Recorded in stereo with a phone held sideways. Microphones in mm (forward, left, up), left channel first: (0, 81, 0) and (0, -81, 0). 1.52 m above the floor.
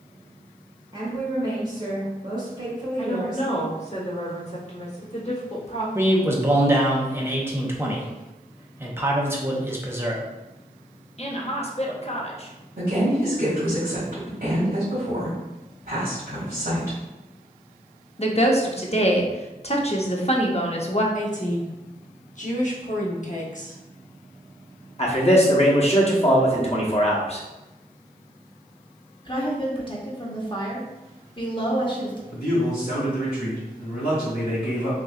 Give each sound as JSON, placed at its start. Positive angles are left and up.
{"t": 0.9, "sound": "a woman speaking", "side_deg": -30, "distance_m": 2.0}
{"t": 3.0, "sound": "a woman speaking", "side_deg": 45, "distance_m": 1.4}
{"t": 6.0, "sound": "a man speaking", "side_deg": -15, "distance_m": 0.9}
{"t": 11.2, "sound": "a woman speaking", "side_deg": 40, "distance_m": 0.8}
{"t": 12.8, "sound": "a woman speaking", "side_deg": -70, "distance_m": 1.9}
{"t": 18.2, "sound": "a woman speaking", "side_deg": 45, "distance_m": 0.7}
{"t": 21.1, "sound": "a woman speaking", "side_deg": 50, "distance_m": 0.9}
{"t": 25.0, "sound": "a man speaking", "side_deg": 40, "distance_m": 1.0}
{"t": 29.2, "sound": "a woman speaking", "side_deg": 30, "distance_m": 1.1}
{"t": 32.3, "sound": "a man speaking", "side_deg": 80, "distance_m": 2.0}